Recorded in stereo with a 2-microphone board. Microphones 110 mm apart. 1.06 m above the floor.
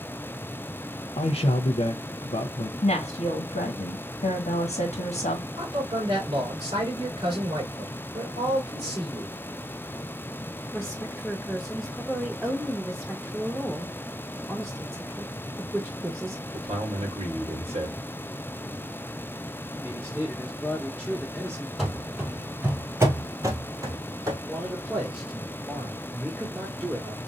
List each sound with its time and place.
1.2 s a man speaking: 70° left (ahead or behind), 0.6 m
2.8 s a woman speaking: 85° left, 1.5 m
5.6 s a man speaking: 40° right (ahead or behind), 3.5 m
10.7 s a woman speaking: 5° right (ahead or behind), 0.9 m
16.5 s a man speaking: 65° right (ahead or behind), 3 m
19.7 s a man speaking: 10° left (ahead or behind), 1.0 m
21.8 s running footsteps: centre (ahead or behind), 1.3 m; by 24.4 s 35° right (ahead or behind), 1.6 m
24.5 s a man speaking: 10° right (ahead or behind), 1.5 m